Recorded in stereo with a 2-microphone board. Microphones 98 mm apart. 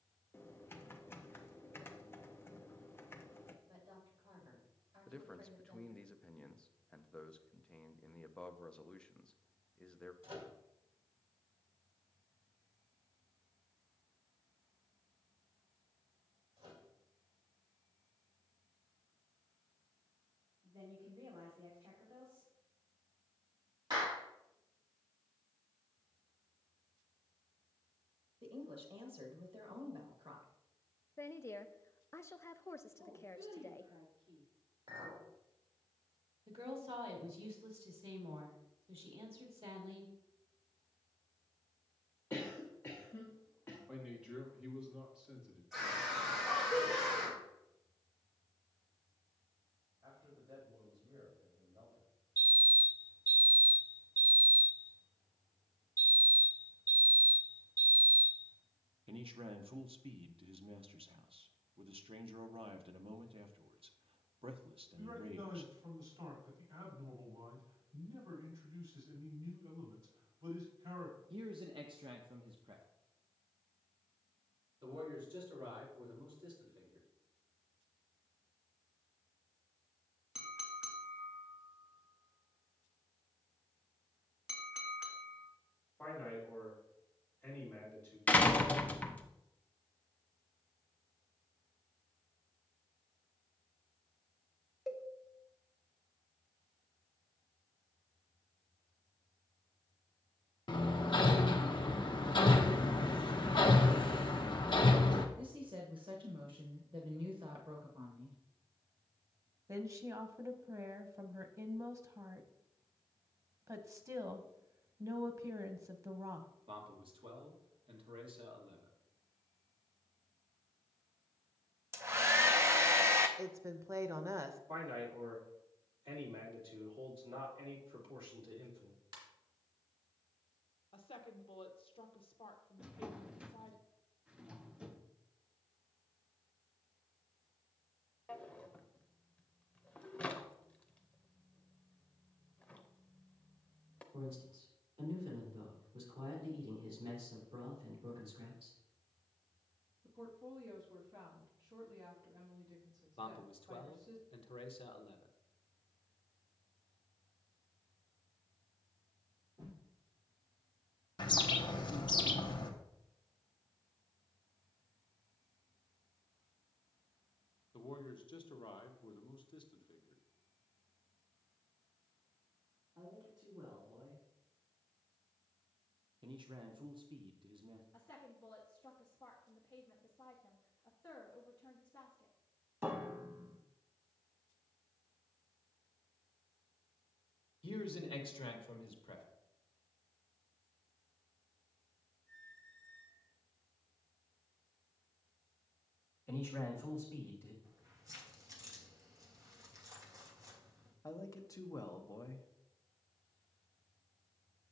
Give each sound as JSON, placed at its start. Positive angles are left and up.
{"t": 0.3, "sound": "typing on a keyboard", "side_deg": 25, "distance_m": 0.7}
{"t": 3.6, "sound": "a woman speaking", "side_deg": -60, "distance_m": 4.0}
{"t": 5.1, "sound": "a man speaking", "side_deg": 10, "distance_m": 0.6}
{"t": 10.2, "sound": "a microwave", "side_deg": -80, "distance_m": 1.5}
{"t": 16.6, "sound": "a microwave", "side_deg": -85, "distance_m": 4.5}
{"t": 20.6, "sound": "a woman speaking", "side_deg": -80, "distance_m": 2.5}
{"t": 23.9, "sound": "a clap", "side_deg": -50, "distance_m": 3.0}
{"t": 28.4, "sound": "a woman speaking", "side_deg": -75, "distance_m": 1.5}
{"t": 31.2, "sound": "a woman speaking", "side_deg": 30, "distance_m": 0.5}
{"t": 33.0, "sound": "a woman speaking", "side_deg": -65, "distance_m": 3.0}
{"t": 34.9, "sound": "a clink", "side_deg": -80, "distance_m": 3.0}
{"t": 36.5, "sound": "a woman speaking", "side_deg": -85, "distance_m": 2.0}
{"t": 42.3, "sound": "a cough", "side_deg": 25, "distance_m": 1.7}
{"t": 43.9, "sound": "a man speaking", "side_deg": -10, "distance_m": 2.5}
{"t": 45.7, "sound": "a scream", "side_deg": 0, "distance_m": 4.0}
{"t": 50.0, "sound": "a man speaking", "side_deg": -65, "distance_m": 4.0}
{"t": 52.4, "sound": "a fire alarm", "side_deg": -40, "distance_m": 3.0}
{"t": 59.1, "sound": "a man speaking", "side_deg": -80, "distance_m": 0.7}
{"t": 65.0, "sound": "a man speaking", "side_deg": -85, "distance_m": 3.0}
{"t": 71.3, "sound": "a man speaking", "side_deg": -65, "distance_m": 0.6}
{"t": 74.8, "sound": "a man speaking", "side_deg": -60, "distance_m": 4.0}
{"t": 80.3, "sound": "a clink", "side_deg": -5, "distance_m": 1.7}
{"t": 86.0, "sound": "a man speaking", "side_deg": 10, "distance_m": 3.0}
{"t": 88.3, "sound": "a door slam", "side_deg": 15, "distance_m": 0.8}
{"t": 94.9, "sound": "a cowbell", "side_deg": 0, "distance_m": 1.0}
{"t": 100.7, "sound": "hammering", "side_deg": 60, "distance_m": 0.9}
{"t": 105.4, "sound": "a woman speaking", "side_deg": -65, "distance_m": 1.1}
{"t": 109.7, "sound": "a woman speaking", "side_deg": -35, "distance_m": 0.8}
{"t": 116.7, "sound": "a man speaking", "side_deg": -70, "distance_m": 1.5}
{"t": 121.9, "sound": "a hair dryer", "side_deg": -30, "distance_m": 0.6}
{"t": 123.4, "sound": "a woman speaking", "side_deg": -30, "distance_m": 0.6}
{"t": 124.7, "sound": "a man speaking", "side_deg": -80, "distance_m": 3.0}
{"t": 129.1, "sound": "a ringtone", "side_deg": -65, "distance_m": 2.5}
{"t": 130.9, "sound": "a woman speaking", "side_deg": 80, "distance_m": 0.9}
{"t": 132.8, "sound": "a drawer", "side_deg": -10, "distance_m": 0.5}
{"t": 138.3, "sound": "a drawer", "side_deg": 15, "distance_m": 0.7}
{"t": 144.1, "sound": "a man speaking", "side_deg": -85, "distance_m": 3.5}
{"t": 150.0, "sound": "a woman speaking", "side_deg": -45, "distance_m": 2.0}
{"t": 153.2, "sound": "a man speaking", "side_deg": 80, "distance_m": 0.8}
{"t": 159.6, "sound": "a whoosh", "side_deg": -50, "distance_m": 4.0}
{"t": 161.2, "sound": "a bird", "side_deg": 55, "distance_m": 0.8}
{"t": 167.7, "sound": "a man speaking", "side_deg": 65, "distance_m": 0.8}
{"t": 172.9, "sound": "a man speaking", "side_deg": -60, "distance_m": 3.0}
{"t": 176.2, "sound": "a man speaking", "side_deg": -60, "distance_m": 0.7}
{"t": 177.9, "sound": "a woman speaking", "side_deg": 20, "distance_m": 1.6}
{"t": 182.8, "sound": "a piano", "side_deg": -25, "distance_m": 0.8}
{"t": 187.6, "sound": "a man speaking", "side_deg": 75, "distance_m": 1.1}
{"t": 192.3, "sound": "a squeak", "side_deg": 15, "distance_m": 1.2}
{"t": 196.3, "sound": "a man speaking", "side_deg": 25, "distance_m": 2.0}
{"t": 197.6, "sound": "keys jangling", "side_deg": -40, "distance_m": 1.3}
{"t": 201.0, "sound": "a man speaking", "side_deg": 40, "distance_m": 0.9}